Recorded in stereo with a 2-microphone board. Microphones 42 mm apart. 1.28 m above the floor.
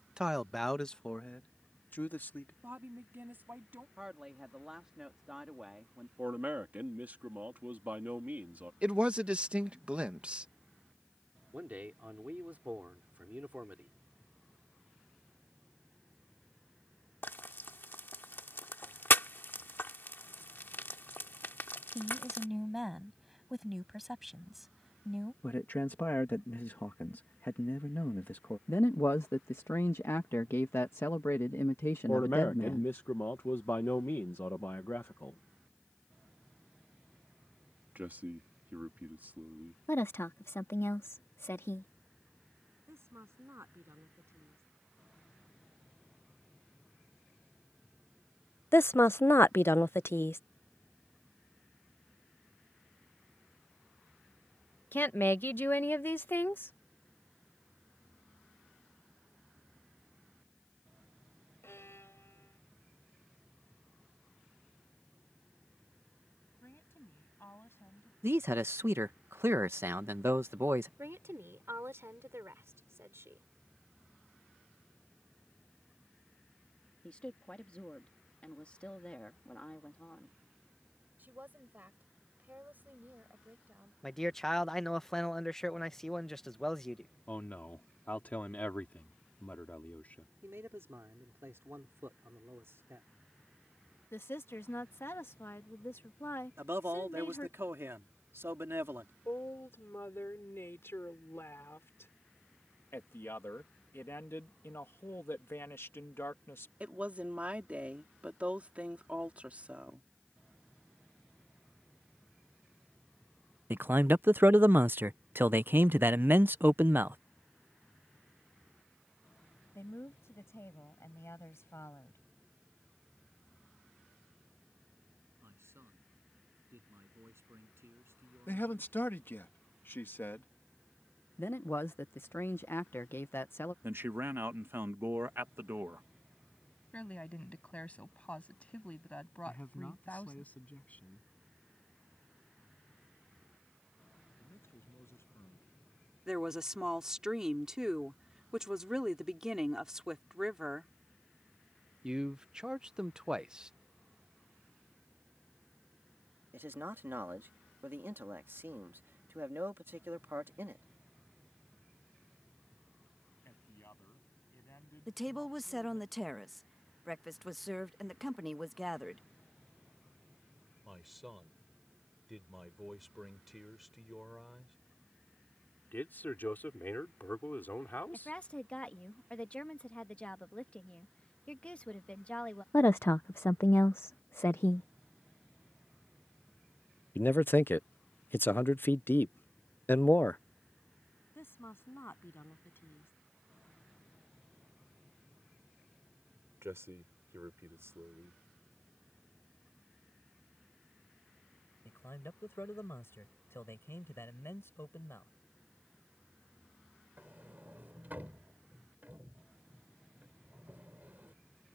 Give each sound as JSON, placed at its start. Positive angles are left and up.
{"t": 0.2, "sound": "a man speaking", "side_deg": -20}
{"t": 2.6, "sound": "a woman speaking", "side_deg": -55}
{"t": 4.0, "sound": "a woman speaking", "side_deg": -20}
{"t": 6.2, "sound": "a man speaking", "side_deg": -40}
{"t": 8.8, "sound": "a man speaking", "side_deg": -25}
{"t": 11.5, "sound": "a man speaking", "side_deg": -35}
{"t": 17.2, "sound": "frying", "side_deg": 55}
{"t": 21.9, "sound": "a woman speaking", "side_deg": 0}
{"t": 25.4, "sound": "a man speaking", "side_deg": 50}
{"t": 28.7, "sound": "a man speaking", "side_deg": 85}
{"t": 32.1, "sound": "a man speaking", "side_deg": 60}
{"t": 38.0, "sound": "a man speaking", "side_deg": -45}
{"t": 39.9, "sound": "a woman speaking", "side_deg": 85}
{"t": 42.9, "sound": "a woman speaking", "side_deg": -85}
{"t": 48.7, "sound": "a woman speaking", "side_deg": 65}
{"t": 54.9, "sound": "a woman speaking", "side_deg": 55}
{"t": 61.6, "sound": "a violin", "side_deg": 85}
{"t": 66.6, "sound": "a woman speaking", "side_deg": 60}
{"t": 68.2, "sound": "a man speaking", "side_deg": -75}
{"t": 71.0, "sound": "a woman speaking", "side_deg": -90}
{"t": 77.0, "sound": "a woman speaking", "side_deg": 30}
{"t": 81.2, "sound": "a woman speaking", "side_deg": -45}
{"t": 84.0, "sound": "a man speaking", "side_deg": 10}
{"t": 87.3, "sound": "a man speaking", "side_deg": 40}
{"t": 90.4, "sound": "a man speaking", "side_deg": -75}
{"t": 94.1, "sound": "a woman speaking", "side_deg": 75}
{"t": 96.6, "sound": "a man speaking", "side_deg": -70}
{"t": 99.2, "sound": "a woman speaking", "side_deg": 70}
{"t": 102.9, "sound": "a man speaking", "side_deg": 75}
{"t": 106.8, "sound": "a woman speaking", "side_deg": -35}
{"t": 113.7, "sound": "a man speaking", "side_deg": -55}
{"t": 119.8, "sound": "a woman speaking", "side_deg": 85}
{"t": 125.4, "sound": "a man speaking", "side_deg": -80}
{"t": 128.5, "sound": "a man speaking", "side_deg": 55}
{"t": 131.4, "sound": "a man speaking", "side_deg": 65}
{"t": 133.8, "sound": "a man speaking", "side_deg": -60}
{"t": 136.9, "sound": "a woman speaking", "side_deg": 35}
{"t": 139.4, "sound": "a man speaking", "side_deg": 35}
{"t": 144.4, "sound": "a man speaking", "side_deg": 75}
{"t": 146.3, "sound": "a woman speaking", "side_deg": -10}
{"t": 152.0, "sound": "a man speaking", "side_deg": -20}
{"t": 156.5, "sound": "a man speaking", "side_deg": -60}
{"t": 163.4, "sound": "a man speaking", "side_deg": 75}
{"t": 165.1, "sound": "a woman speaking", "side_deg": 0}
{"t": 170.8, "sound": "a man speaking", "side_deg": -5}
{"t": 175.9, "sound": "a man speaking", "side_deg": 50}
{"t": 178.1, "sound": "a woman speaking", "side_deg": 30}
{"t": 182.7, "sound": "a woman speaking", "side_deg": 70}
{"t": 187.2, "sound": "a man speaking", "side_deg": 55}
{"t": 191.3, "sound": "a woman speaking", "side_deg": 60}
{"t": 196.6, "sound": "a man speaking", "side_deg": -85}
{"t": 201.8, "sound": "a man speaking", "side_deg": 70}
{"t": 207.2, "sound": "a sliding door", "side_deg": -45}